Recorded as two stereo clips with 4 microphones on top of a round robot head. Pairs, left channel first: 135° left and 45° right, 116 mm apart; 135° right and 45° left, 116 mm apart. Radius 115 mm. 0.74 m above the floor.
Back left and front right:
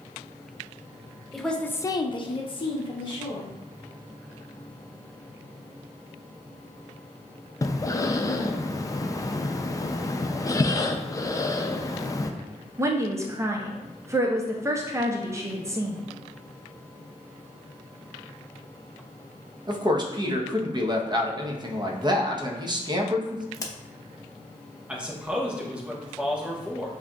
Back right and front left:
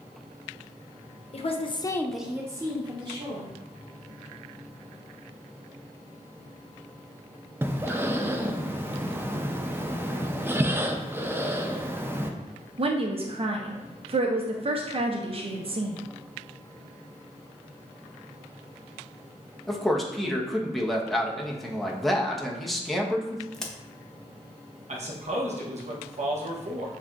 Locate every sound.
1.3 s a woman speaking: 135° right, 1.0 m; by 3.5 s 85° left, 1.9 m
7.6 s breathing: 100° left, 0.6 m
12.8 s a woman speaking: 20° left, 0.7 m
19.7 s a man speaking: 50° right, 1.0 m
23.5 s a crack: 145° left, 0.9 m
24.9 s a man speaking: 35° left, 1.2 m